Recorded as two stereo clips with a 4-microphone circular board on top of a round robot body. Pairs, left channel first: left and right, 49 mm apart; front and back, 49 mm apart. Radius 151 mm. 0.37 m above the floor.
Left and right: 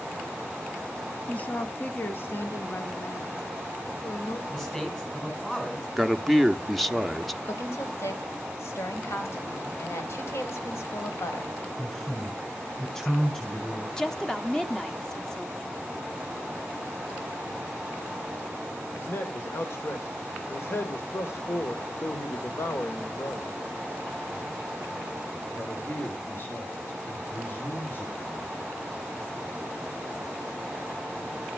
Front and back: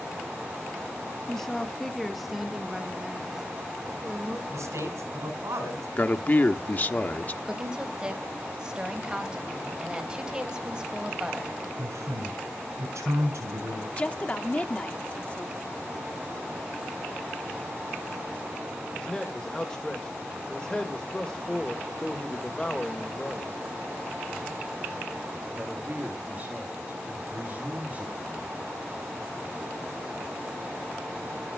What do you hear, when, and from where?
1.3 s a woman speaking: 65° left, 1.2 m; by 4.4 s 105° left, 2.5 m
4.5 s a man speaking: 165° left, 5 m
6.0 s a man speaking: straight ahead, 1.1 m
7.5 s a woman speaking: 105° left, 3 m
11.8 s a man speaking: 165° left, 4.5 m
14.0 s a woman speaking: 20° left, 1.5 m
19.0 s a man speaking: 70° left, 1.8 m
25.6 s a man speaking: 125° left, 2.5 m